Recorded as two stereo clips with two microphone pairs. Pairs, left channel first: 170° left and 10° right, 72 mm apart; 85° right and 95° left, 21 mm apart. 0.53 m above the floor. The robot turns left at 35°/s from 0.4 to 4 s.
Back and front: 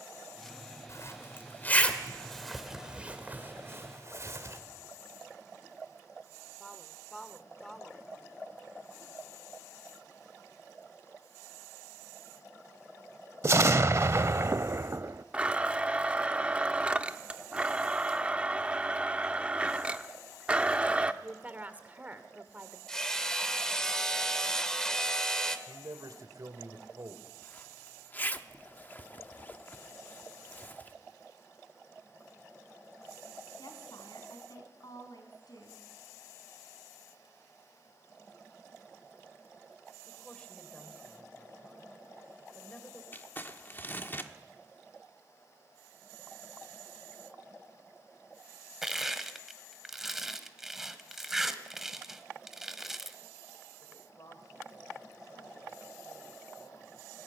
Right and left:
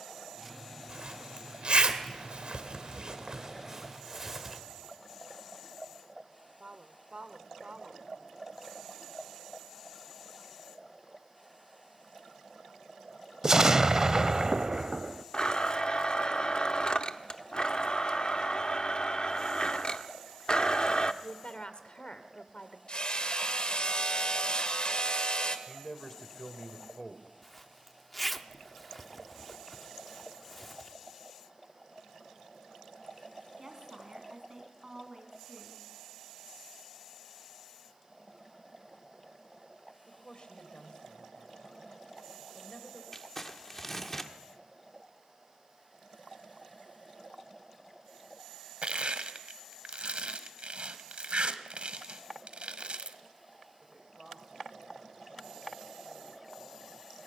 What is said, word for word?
Follow, follow, follow. You'd better ask her, replied the... She endeavors to fill me with hope. Yes, sire, as they always do. Of course she had done so at that time, but nevertheless...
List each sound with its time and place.
0.9 s a zipper: 140° left, 2.5 m; by 4.6 s 30° left, 2.5 m
6.6 s a woman speaking: 90° left, 1.3 m
13.4 s an explosion: 40° left, 0.6 m
15.3 s a blender: 70° right, 0.8 m
21.2 s a woman speaking: 70° right, 1.8 m
22.9 s hammering: 105° right, 1.6 m
25.7 s a man speaking: 5° right, 2 m
27.4 s a zipper: 165° right, 0.9 m
33.6 s a woman speaking: 160° left, 4.5 m
40.1 s a woman speaking: 115° right, 2.5 m
43.1 s crumpling: 150° right, 1.3 m
48.8 s crushing: 80° left, 1.3 m
53.8 s a woman speaking: 175° left, 2.5 m